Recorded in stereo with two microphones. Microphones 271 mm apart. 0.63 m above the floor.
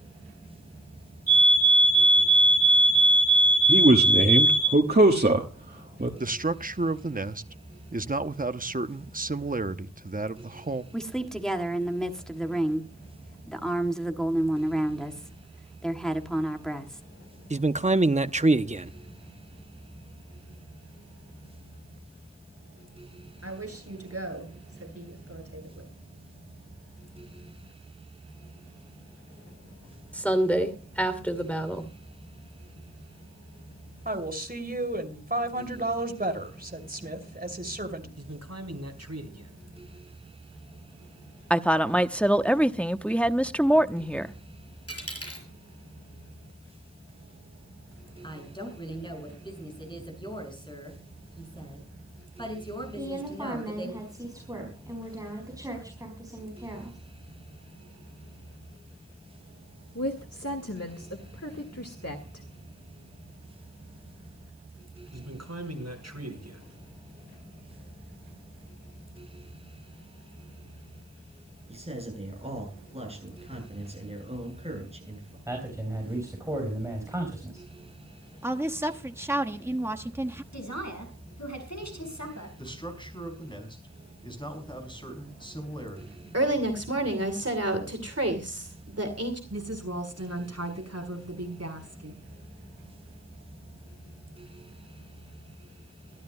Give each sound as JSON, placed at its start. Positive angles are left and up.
{"t": 1.3, "sound": "a fire alarm", "side_deg": 55, "distance_m": 5.5}
{"t": 3.7, "sound": "a man speaking", "side_deg": -35, "distance_m": 1.3}
{"t": 6.2, "sound": "a man speaking", "side_deg": -30, "distance_m": 0.7}
{"t": 10.9, "sound": "a woman speaking", "side_deg": 0, "distance_m": 1.6}
{"t": 17.5, "sound": "a man speaking", "side_deg": -25, "distance_m": 0.7}
{"t": 23.4, "sound": "a woman speaking", "side_deg": -55, "distance_m": 8.0}
{"t": 30.1, "sound": "a woman speaking", "side_deg": 5, "distance_m": 2.5}
{"t": 34.0, "sound": "a woman speaking", "side_deg": -30, "distance_m": 3.0}
{"t": 38.2, "sound": "a man speaking", "side_deg": -65, "distance_m": 4.0}
{"t": 41.5, "sound": "a woman speaking", "side_deg": 5, "distance_m": 0.8}
{"t": 44.9, "sound": "a dropped coin", "side_deg": 55, "distance_m": 5.5}
{"t": 48.2, "sound": "a woman speaking", "side_deg": 15, "distance_m": 6.5}
{"t": 53.0, "sound": "a woman speaking", "side_deg": -10, "distance_m": 4.5}
{"t": 60.0, "sound": "a woman speaking", "side_deg": 60, "distance_m": 1.6}
{"t": 65.1, "sound": "a man speaking", "side_deg": -65, "distance_m": 5.5}
{"t": 71.7, "sound": "a man speaking", "side_deg": -20, "distance_m": 9.0}
{"t": 75.5, "sound": "a man speaking", "side_deg": -10, "distance_m": 4.0}
{"t": 78.4, "sound": "a woman speaking", "side_deg": -10, "distance_m": 1.1}
{"t": 80.5, "sound": "a man speaking", "side_deg": 75, "distance_m": 6.5}
{"t": 82.6, "sound": "a man speaking", "side_deg": 15, "distance_m": 5.0}
{"t": 86.3, "sound": "a woman speaking", "side_deg": -60, "distance_m": 2.5}
{"t": 89.5, "sound": "a woman speaking", "side_deg": -60, "distance_m": 5.5}